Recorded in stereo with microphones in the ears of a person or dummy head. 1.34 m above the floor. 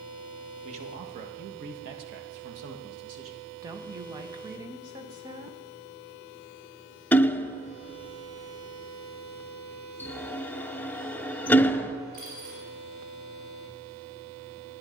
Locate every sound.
0.6 s a man speaking: 40° right (ahead or behind), 1.7 m; by 3.4 s 90° right, 2.0 m
3.6 s a woman speaking: 20° right (ahead or behind), 1.0 m
7.1 s hammering: 10° left (ahead or behind), 0.5 m
12.1 s a dropped coin: 50° right (ahead or behind), 4 m